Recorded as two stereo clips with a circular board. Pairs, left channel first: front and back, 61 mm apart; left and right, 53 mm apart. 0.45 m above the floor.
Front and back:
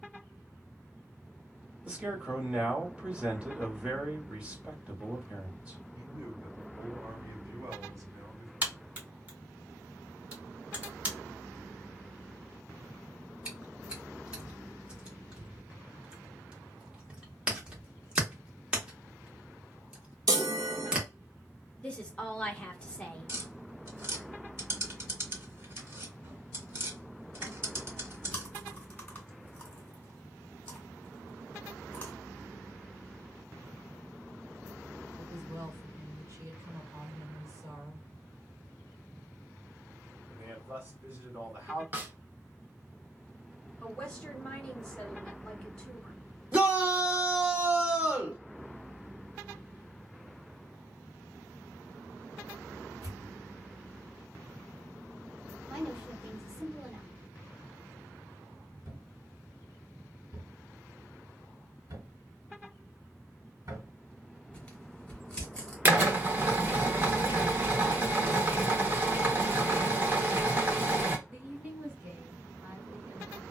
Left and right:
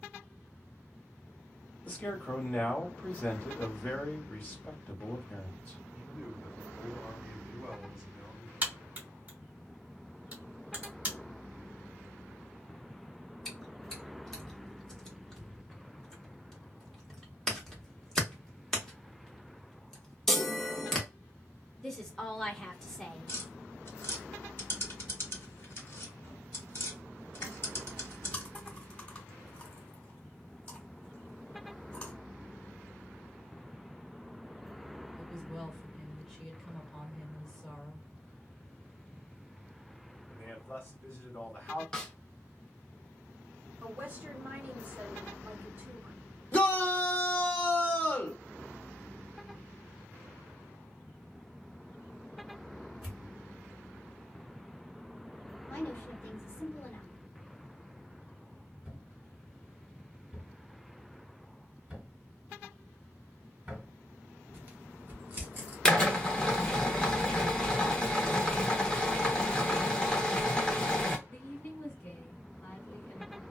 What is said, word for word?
The Scarecrow now presented a very respectable appearance. This is all I have to say. Thus visited all the houses. A western mining settlement like a tumor. Goal! My notion of things is simple enough.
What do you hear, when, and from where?
1.9 s a man speaking: 120° left, 1.2 m
5.9 s a man speaking: 165° right, 1.5 m
8.6 s a crack: 130° right, 1.0 m
13.4 s chewing: 150° left, 0.9 m
20.3 s a chime: straight behind, 0.7 m
21.8 s a woman speaking: 30° left, 0.8 m
23.3 s tapping: 130° left, 1.3 m
28.3 s chewing: 50° left, 1.2 m
35.2 s a woman speaking: straight behind, 1.2 m
40.3 s a man speaking: 145° left, 1.7 m
41.9 s a snare drum: 160° left, 0.6 m
43.8 s a woman speaking: 75° right, 1.1 m
46.5 s a shout: 125° left, 1.0 m
53.0 s a pop: 175° right, 1.2 m
55.7 s a woman speaking: 105° left, 0.9 m
58.9 s a thud: 155° right, 1.3 m
64.5 s tearing paper: 70° right, 1.3 m
65.8 s a drill: 155° left, 0.7 m
71.3 s a woman speaking: 120° left, 1.5 m